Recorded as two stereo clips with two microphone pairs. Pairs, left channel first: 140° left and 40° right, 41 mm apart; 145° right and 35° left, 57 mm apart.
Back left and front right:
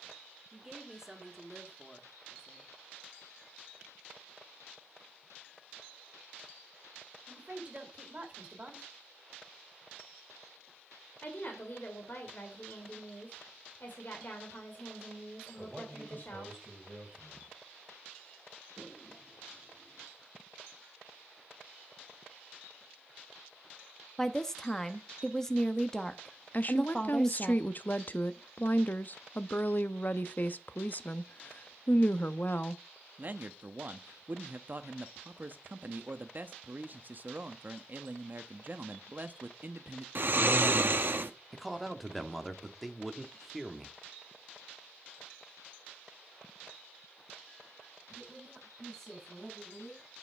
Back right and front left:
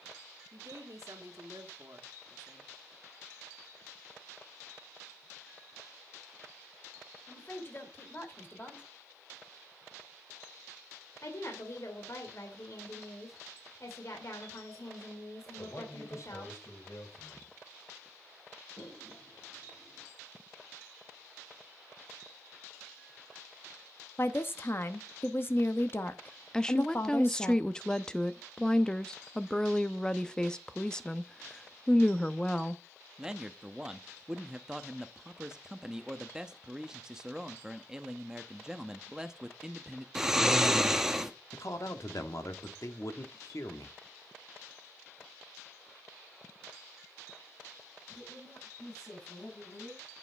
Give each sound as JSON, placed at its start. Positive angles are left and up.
{"t": 0.5, "sound": "a woman speaking", "azimuth_deg": 30, "distance_m": 1.8}
{"t": 7.3, "sound": "a woman speaking", "azimuth_deg": -95, "distance_m": 3.0}
{"t": 11.2, "sound": "a woman speaking", "azimuth_deg": -175, "distance_m": 2.5}
{"t": 15.6, "sound": "a man speaking", "azimuth_deg": -115, "distance_m": 3.0}
{"t": 18.8, "sound": "a toilet flushing", "azimuth_deg": -120, "distance_m": 5.0}
{"t": 24.2, "sound": "a woman speaking", "azimuth_deg": -145, "distance_m": 0.8}
{"t": 26.5, "sound": "a woman speaking", "azimuth_deg": 140, "distance_m": 0.6}
{"t": 33.2, "sound": "a man speaking", "azimuth_deg": -35, "distance_m": 0.7}
{"t": 40.1, "sound": "snoring", "azimuth_deg": -45, "distance_m": 0.8}
{"t": 41.5, "sound": "a man speaking", "azimuth_deg": -130, "distance_m": 1.1}
{"t": 48.1, "sound": "a woman speaking", "azimuth_deg": -135, "distance_m": 5.0}